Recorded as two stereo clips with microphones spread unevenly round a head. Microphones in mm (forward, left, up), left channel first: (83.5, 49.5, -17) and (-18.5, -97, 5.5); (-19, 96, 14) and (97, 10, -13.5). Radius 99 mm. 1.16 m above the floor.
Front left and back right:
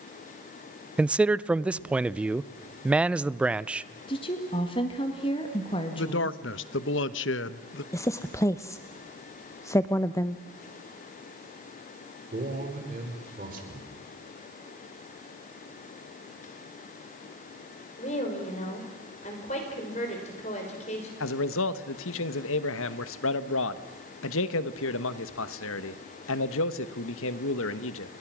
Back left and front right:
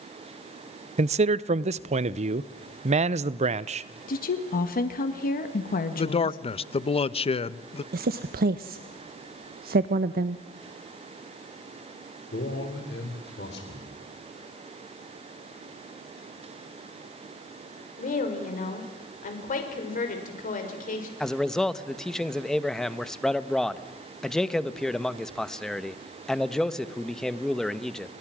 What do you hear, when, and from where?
1.0 s a man speaking: 35° right, 0.5 m
4.1 s a woman speaking: 120° left, 1.9 m
6.0 s a man speaking: 90° left, 0.8 m
7.9 s a woman speaking: 20° right, 0.7 m
12.3 s a man speaking: 175° right, 4.5 m
18.0 s a woman speaking: 115° left, 5 m
21.2 s a man speaking: 55° left, 1.1 m